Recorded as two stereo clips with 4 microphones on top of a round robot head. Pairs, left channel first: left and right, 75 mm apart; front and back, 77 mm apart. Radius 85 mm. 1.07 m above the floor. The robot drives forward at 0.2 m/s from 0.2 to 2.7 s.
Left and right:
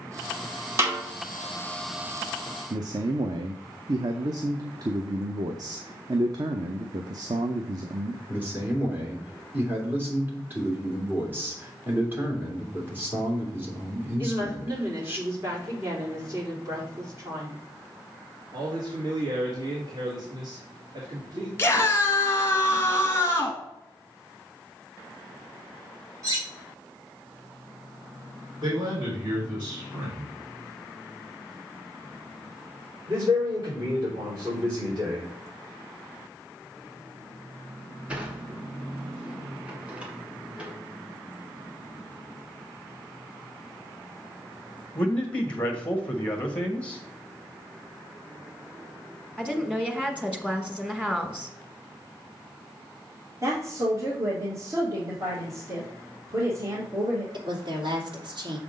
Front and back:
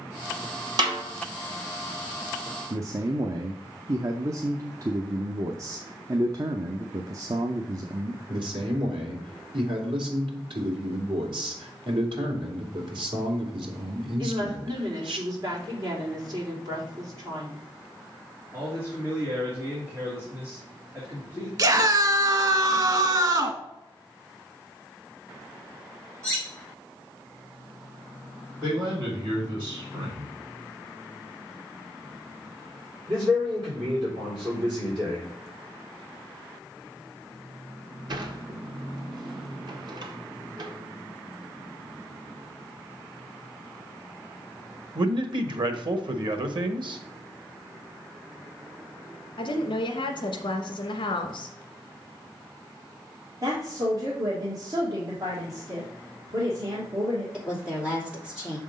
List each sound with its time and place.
0.8 s a snare drum: 145° right, 2.5 m
2.7 s a man speaking: 130° right, 0.5 m
8.3 s a man speaking: 160° right, 2.5 m
14.2 s a woman speaking: 135° right, 3.5 m
18.5 s a man speaking: 110° right, 2 m
21.6 s a scream: 145° left, 1.6 m
26.2 s cutlery clinking: 135° right, 4.5 m
28.6 s a man speaking: 130° right, 3 m
33.1 s a man speaking: 130° right, 4 m
38.1 s a sliding door: 165° right, 1.4 m
45.0 s a man speaking: 165° left, 1.2 m
49.4 s a woman speaking: 10° right, 1.2 m
53.4 s a woman speaking: 140° right, 1.7 m
57.3 s a woman speaking: 100° right, 2.5 m